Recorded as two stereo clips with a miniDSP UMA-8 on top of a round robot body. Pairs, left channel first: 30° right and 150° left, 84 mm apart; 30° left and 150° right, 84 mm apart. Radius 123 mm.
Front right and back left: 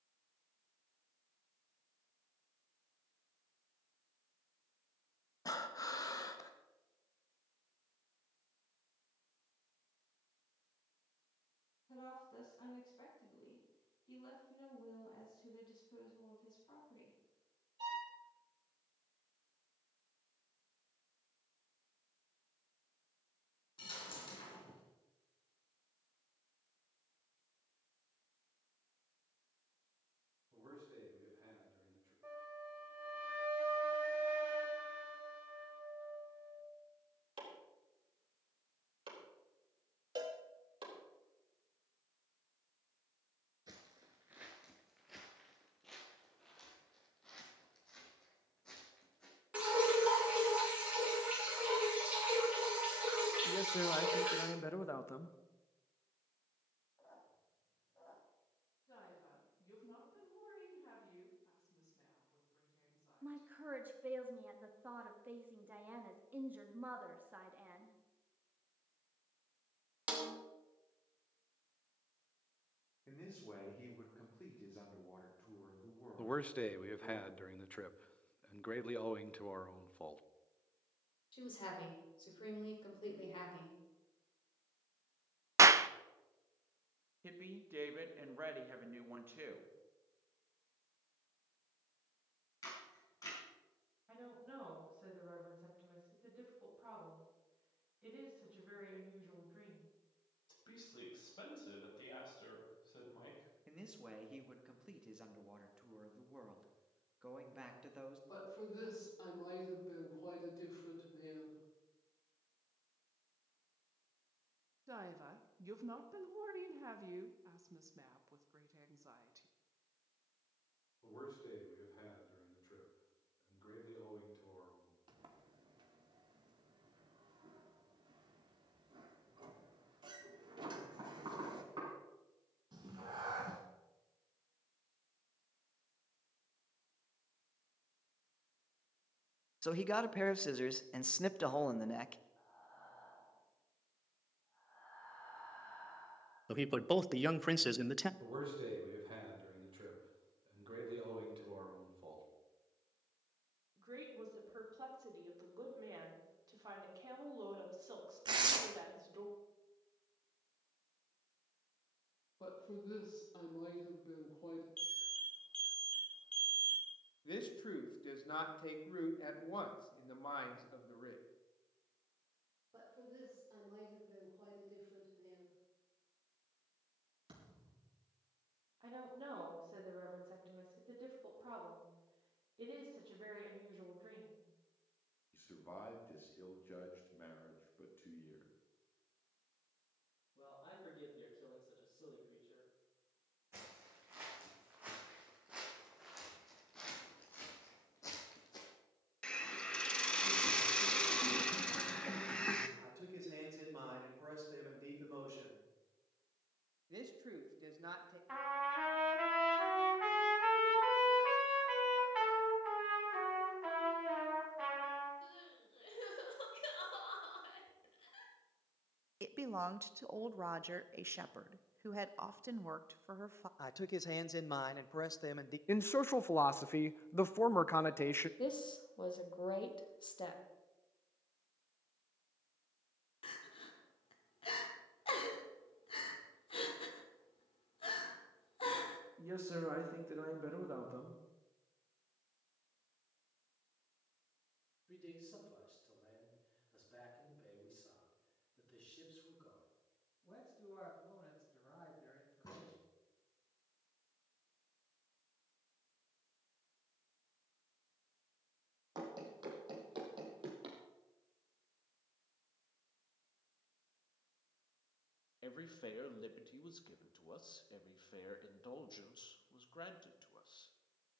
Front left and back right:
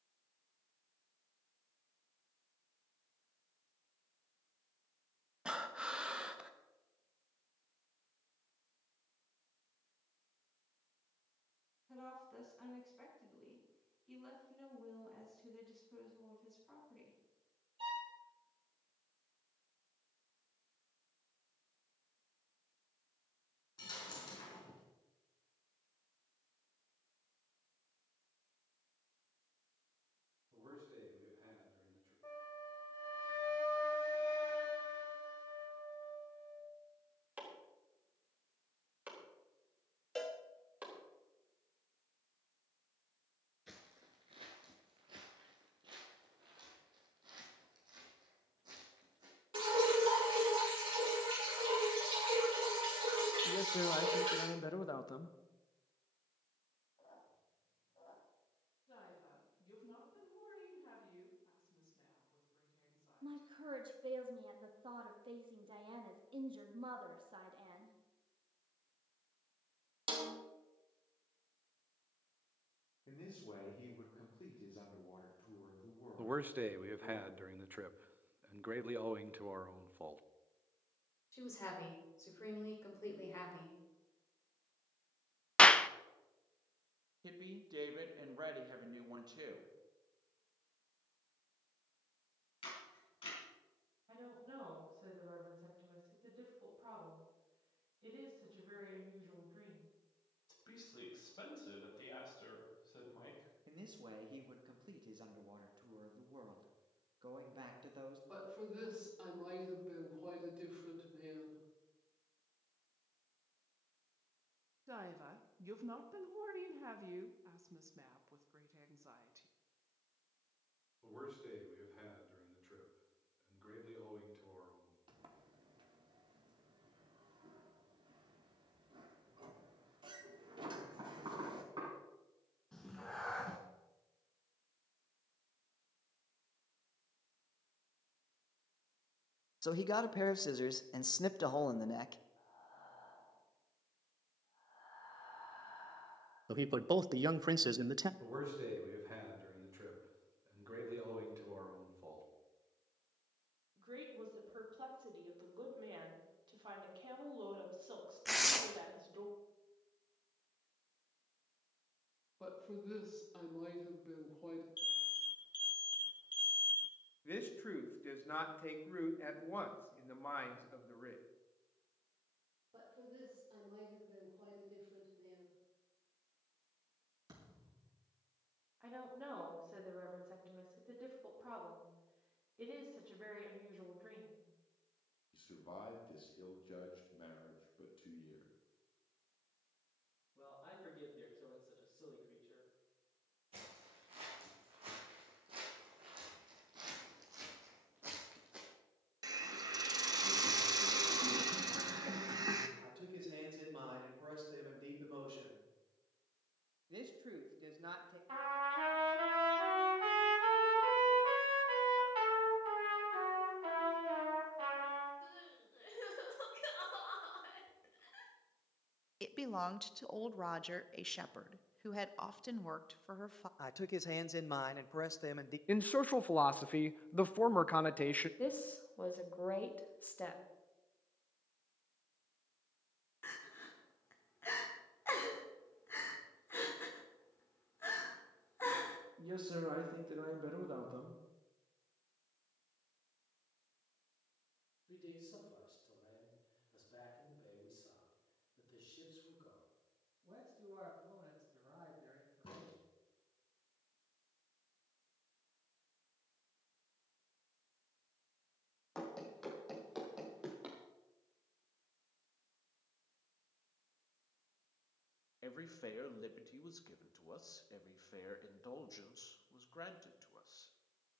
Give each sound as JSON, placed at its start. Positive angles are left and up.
{"t": 5.5, "sound": "breathing", "azimuth_deg": -70, "distance_m": 1.1}
{"t": 11.9, "sound": "a woman speaking", "azimuth_deg": -60, "distance_m": 7.0}
{"t": 17.8, "sound": "a violin", "azimuth_deg": -170, "distance_m": 5.5}
{"t": 23.8, "sound": "a dropped coin", "azimuth_deg": -5, "distance_m": 3.0}
{"t": 30.5, "sound": "a man speaking", "azimuth_deg": -160, "distance_m": 5.0}
{"t": 32.2, "sound": "a flute", "azimuth_deg": 80, "distance_m": 5.0}
{"t": 37.4, "sound": "chopping", "azimuth_deg": 140, "distance_m": 4.0}
{"t": 40.1, "sound": "a cowbell", "azimuth_deg": 115, "distance_m": 0.6}
{"t": 43.7, "sound": "footsteps", "azimuth_deg": 120, "distance_m": 0.8}
{"t": 49.5, "sound": "dripping", "azimuth_deg": -140, "distance_m": 7.0}
{"t": 53.4, "sound": "a man speaking", "azimuth_deg": 20, "distance_m": 1.1}
{"t": 57.0, "sound": "a squeak", "azimuth_deg": 30, "distance_m": 4.5}
{"t": 58.9, "sound": "a woman speaking", "azimuth_deg": 10, "distance_m": 6.5}
{"t": 63.2, "sound": "a woman speaking", "azimuth_deg": -140, "distance_m": 1.5}
{"t": 70.1, "sound": "a snare drum", "azimuth_deg": -135, "distance_m": 2.5}
{"t": 73.1, "sound": "a man speaking", "azimuth_deg": 35, "distance_m": 2.5}
{"t": 76.2, "sound": "a man speaking", "azimuth_deg": -95, "distance_m": 0.8}
{"t": 81.3, "sound": "a woman speaking", "azimuth_deg": -25, "distance_m": 3.5}
{"t": 85.6, "sound": "a clap", "azimuth_deg": 105, "distance_m": 0.6}
{"t": 87.2, "sound": "a woman speaking", "azimuth_deg": -155, "distance_m": 1.5}
{"t": 92.6, "sound": "a camera shutter", "azimuth_deg": 15, "distance_m": 4.0}
{"t": 94.1, "sound": "a woman speaking", "azimuth_deg": -135, "distance_m": 5.5}
{"t": 100.5, "sound": "a woman speaking", "azimuth_deg": -5, "distance_m": 5.0}
{"t": 103.7, "sound": "a man speaking", "azimuth_deg": -130, "distance_m": 1.8}
{"t": 108.3, "sound": "a woman speaking", "azimuth_deg": -75, "distance_m": 8.0}
{"t": 114.9, "sound": "a woman speaking", "azimuth_deg": 175, "distance_m": 1.1}
{"t": 121.0, "sound": "a man speaking", "azimuth_deg": -65, "distance_m": 4.5}
{"t": 125.1, "sound": "a sliding door", "azimuth_deg": 180, "distance_m": 1.3}
{"t": 130.6, "sound": "knocking", "azimuth_deg": 180, "distance_m": 6.0}
{"t": 132.7, "sound": "a cat meowing", "azimuth_deg": 115, "distance_m": 1.1}
{"t": 139.6, "sound": "a man speaking", "azimuth_deg": 45, "distance_m": 0.6}
{"t": 142.4, "sound": "breathing", "azimuth_deg": 40, "distance_m": 3.0}
{"t": 146.5, "sound": "a man speaking", "azimuth_deg": -120, "distance_m": 0.5}
{"t": 148.2, "sound": "a man speaking", "azimuth_deg": 160, "distance_m": 3.5}
{"t": 153.8, "sound": "a woman speaking", "azimuth_deg": -170, "distance_m": 3.5}
{"t": 158.2, "sound": "tearing paper", "azimuth_deg": 120, "distance_m": 1.4}
{"t": 162.4, "sound": "a woman speaking", "azimuth_deg": -55, "distance_m": 1.9}
{"t": 164.8, "sound": "an alarm", "azimuth_deg": 50, "distance_m": 4.0}
{"t": 167.2, "sound": "a man speaking", "azimuth_deg": -35, "distance_m": 1.8}
{"t": 172.7, "sound": "a woman speaking", "azimuth_deg": -170, "distance_m": 3.0}
{"t": 177.3, "sound": "a thud", "azimuth_deg": 175, "distance_m": 5.5}
{"t": 178.8, "sound": "a woman speaking", "azimuth_deg": 145, "distance_m": 2.5}
{"t": 185.3, "sound": "a man speaking", "azimuth_deg": 35, "distance_m": 1.8}
{"t": 190.3, "sound": "a man speaking", "azimuth_deg": -40, "distance_m": 8.0}
{"t": 193.5, "sound": "footsteps", "azimuth_deg": -150, "distance_m": 4.0}
{"t": 199.2, "sound": "a hiss", "azimuth_deg": -110, "distance_m": 1.2}
{"t": 202.8, "sound": "a man speaking", "azimuth_deg": -160, "distance_m": 4.5}
{"t": 206.9, "sound": "a man speaking", "azimuth_deg": -175, "distance_m": 1.4}
{"t": 208.3, "sound": "a trumpet", "azimuth_deg": -135, "distance_m": 3.0}
{"t": 215.2, "sound": "crying", "azimuth_deg": -35, "distance_m": 2.0}
{"t": 219.2, "sound": "a woman speaking", "azimuth_deg": 115, "distance_m": 0.7}
{"t": 223.6, "sound": "a man speaking", "azimuth_deg": -5, "distance_m": 0.6}
{"t": 225.7, "sound": "a man speaking", "azimuth_deg": -25, "distance_m": 0.6}
{"t": 228.4, "sound": "a woman speaking", "azimuth_deg": -40, "distance_m": 1.5}
{"t": 233.2, "sound": "crying", "azimuth_deg": -35, "distance_m": 1.2}
{"t": 239.2, "sound": "a man speaking", "azimuth_deg": -155, "distance_m": 1.6}
{"t": 244.9, "sound": "a man speaking", "azimuth_deg": 50, "distance_m": 7.0}
{"t": 250.2, "sound": "a man speaking", "azimuth_deg": -105, "distance_m": 8.0}
{"t": 252.4, "sound": "a crack", "azimuth_deg": 15, "distance_m": 3.0}
{"t": 258.9, "sound": "running footsteps", "azimuth_deg": 110, "distance_m": 2.0}
{"t": 265.4, "sound": "a man speaking", "azimuth_deg": -10, "distance_m": 1.2}